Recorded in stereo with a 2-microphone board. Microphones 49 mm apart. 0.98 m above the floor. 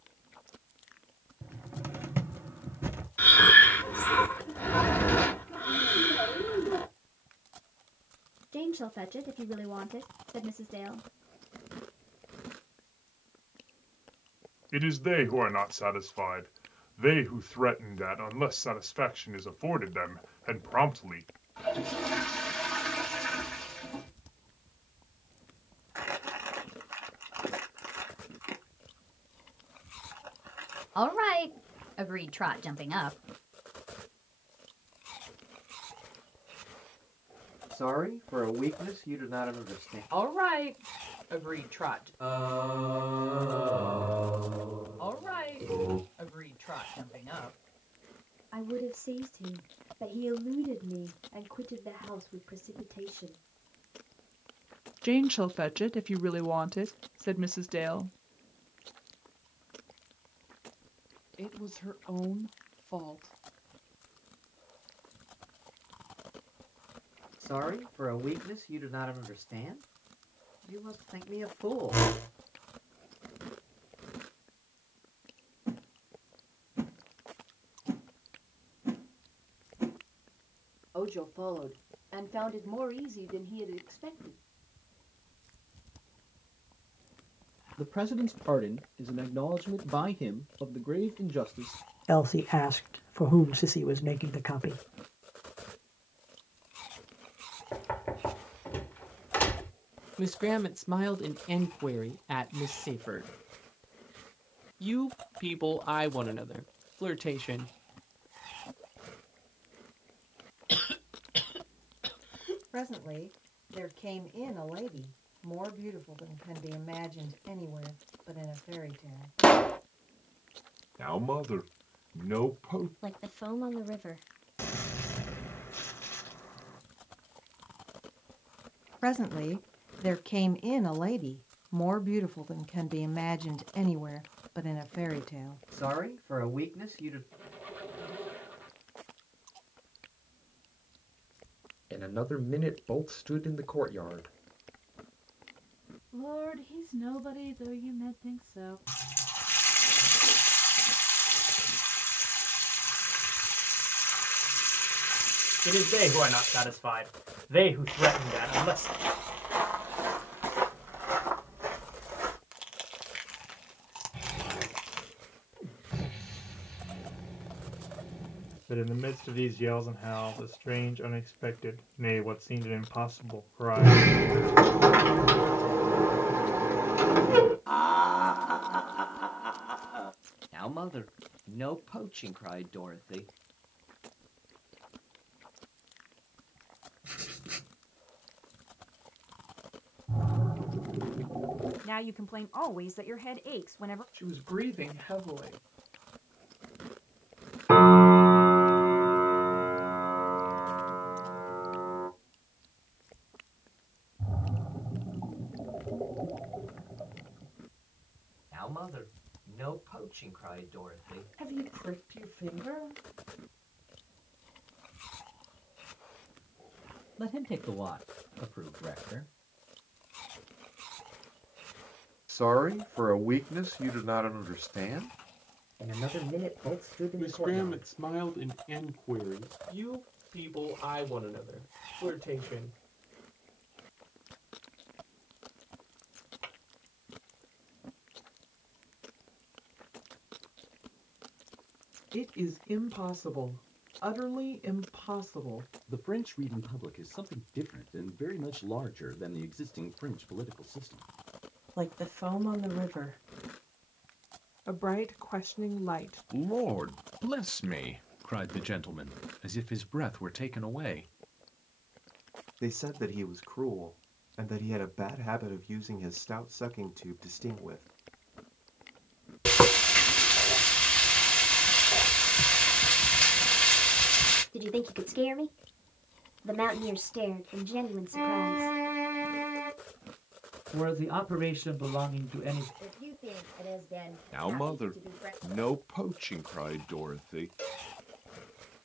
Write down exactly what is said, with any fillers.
Jane shall fetch it, if you really want it, said Missus Dale. It is they who are not satisfied. They who threaten that unless satisfaction is afforded them, and promptly. All right, agreed Trot, jumping up. Sorry for a weakness you do not understand. All right, agreed Trot. Uh... All right, agreed Trot, jumping up. I would have seized him, but he eluded me and quitted the house with precipitation. Jane shall fetch it if you really want it, said Missus Dale. It was her own fault. Sorry for a weakness you do not understand? You must think me a fool. Ojo followed, and found it more easy than he had expected. The President's pardon is an acknowledgement by him of the grave injustice. Elsie asked for whom Sissy was making the copy. Miss Grammont smiled in enquiry at Miss Seyffert. You people eye one another. Flirtation. Presently, there came in a lady, more beautiful than can be imagined anywhere but in a fairy tale. Now, Mother, no poke. Like the foam on the river. Presently, there came in a lady, more beautiful than can be imagined anywhere but in a fairy tale. Sorry for a weakness you do... In another minute, both stood in the courtyard. Lord, he's nobody, though you might think so. It is they who are not satisfied. They who threaten that unless... But in the midst of these yells and howls, a strange, unexpected, nay, what seemed an impossible cry. Now, Mother, no poaching, cried Dorothy. Now you complain always that your head aches whenever... She was breathing heavily. Now, Mother, no poaching, cried Dorothy. Have you pricked your finger? Let him take the watch, approved Rector. Sorry for a weakness you do not understand? In another minute, both stood in the courtyard. Miss Grammont smiled in enquiry. You people eye one another. Flirtation. It is impossible. Utterly impossible. The French Republic is something different and very much larger than the existing French political system. Like the foam on the river. A bright, questioning light. Lord, bless me, cried the gentleman, as if his breath were taken away. They said that he was cruel, and that he had a bad habit of using his stout sucking tube to sting with. Did you think you could scare me? The mountaineers stared in genuine surprise. Were the operation belonging to any... If you think it has been... Now, Mother, no poaching, cried Dorothy.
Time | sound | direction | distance
1.4 | a cupboard door | 60° right (ahead or behind) | 0.6 m
3.2 | breathing | 45° left (ahead or behind) | 0.8 m
8.5 | a woman speaking | 55° right (ahead or behind) | 0.9 m
14.7 | a man speaking | 15° right (ahead or behind) | 0.9 m
21.6 | a toilet flushing | 10° left (ahead or behind) | 1.2 m
25.9 | crumpling | 75° right (ahead or behind) | 0.9 m
30.9 | a woman speaking | 25° right (ahead or behind) | 1.0 m
37.7 | a man speaking | 40° right (ahead or behind) | 1.3 m
40.1 | a woman speaking | 50° right (ahead or behind) | 1.5 m
42.2 | singing | 50° right (ahead or behind) | 1.1 m
45.0 | a woman speaking | 50° left (ahead or behind) | 1.0 m
48.5 | a woman speaking | 80° right | 2 m
55.0 | a woman speaking | 20° right (ahead or behind) | 0.5 m
61.4 | a woman speaking | 20° left (ahead or behind) | 0.8 m
67.4 | a man speaking | 70° right (ahead or behind) | 2 m
71.9 | a whoosh | 60° left (ahead or behind) | 0.7 m
75.7 | a whoosh | 75° right (ahead or behind) | 0.6 m
80.9 | a woman speaking | 75° right (ahead or behind) | 2 m
87.8 | a man speaking | 35° right (ahead or behind) | 0.6 m
92.1 | a man speaking | 70° left (ahead or behind) | 0.6 m
97.7 | knocking | 40° left (ahead or behind) | 0.9 m
100.2 | a man speaking | 10° right (ahead or behind) | 0.6 m
104.8 | a man speaking | 10° left (ahead or behind) | 0.6 m
110.7 | a cough | 35° left (ahead or behind) | 1.0 m
112.7 | a woman speaking | 15° right (ahead or behind) | 1.5 m
119.4 | a pop | 25° left (ahead or behind) | 0.5 m
121.0 | a man speaking | 45° right (ahead or behind) | 0.9 m
123.0 | a woman speaking | centre (ahead or behind) | 0.7 m
124.6 | a gunshot | 60° left (ahead or behind) | 0.8 m
129.0 | a woman speaking | 20° left (ahead or behind) | 0.5 m
135.7 | a man speaking | 70° right (ahead or behind) | 2 m
137.3 | a squeak | 40° right (ahead or behind) | 1.3 m
141.9 | a man speaking | 20° left (ahead or behind) | 1.1 m
146.1 | a woman speaking | 40° right (ahead or behind) | 1.2 m
148.9 | a running tap | 55° left (ahead or behind) | 0.6 m
155.7 | a man speaking | 55° right (ahead or behind) | 1.8 m
157.9 | footsteps | centre (ahead or behind) | 1.1 m
162.5 | crushing | 20° right (ahead or behind) | 0.6 m
164.1 | an explosion | 5° left (ahead or behind) | 1.7 m
168.7 | a man speaking | 60° left (ahead or behind) | 0.6 m
173.8 | a sliding door | 70° right (ahead or behind) | 1.1 m
177.7 | laughter | 15° left (ahead or behind) | 0.6 m
180.5 | a man speaking | 20° left (ahead or behind) | 0.7 m
187.0 | writing | 35° right (ahead or behind) | 1.3 m
190.1 | a splash | 55° right (ahead or behind) | 1.6 m
191.8 | a woman speaking | 60° left (ahead or behind) | 0.6 m
194.1 | a woman speaking | 70° right (ahead or behind) | 2 m
197.7 | a piano | 85° right | 1.7 m
204.2 | a splash | 10° right (ahead or behind) | 1.1 m
208.5 | a man speaking | 70° right (ahead or behind) | 3 m
211.4 | a woman speaking | 60° right (ahead or behind) | 2.5 m
217.2 | a man speaking | centre (ahead or behind) | 0.8 m
222.3 | a man speaking | 70° right (ahead or behind) | 0.9 m
225.8 | a man speaking | 75° right (ahead or behind) | 2 m
227.2 | a man speaking | 20° left (ahead or behind) | 0.9 m
229.7 | a man speaking | 75° right (ahead or behind) | 2.5 m
236.4 | tapping | 70° right (ahead or behind) | 2.5 m
242.1 | a woman speaking | 65° right (ahead or behind) | 2 m
245.9 | a man speaking | 25° left (ahead or behind) | 0.7 m
251.8 | a woman speaking | 70° right (ahead or behind) | 1.3 m
254.7 | a woman speaking | 55° left (ahead or behind) | 0.7 m
256.3 | a man speaking | 10° left (ahead or behind) | 0.6 m
262.6 | a man speaking | 65° right (ahead or behind) | 0.8 m
269.4 | frying | 25° left (ahead or behind) | 0.9 m
274.5 | a woman speaking | 40° right (ahead or behind) | 1.5 m
278.1 | a violin | 70° right (ahead or behind) | 1.5 m
280.7 | a man speaking | 50° right (ahead or behind) | 1.8 m
282.8 | a woman speaking | 55° right (ahead or behind) | 1.3 m
284.3 | a man speaking | 5° left (ahead or behind) | 0.5 m
287.6 | a cowbell | 40° left (ahead or behind) | 1.0 m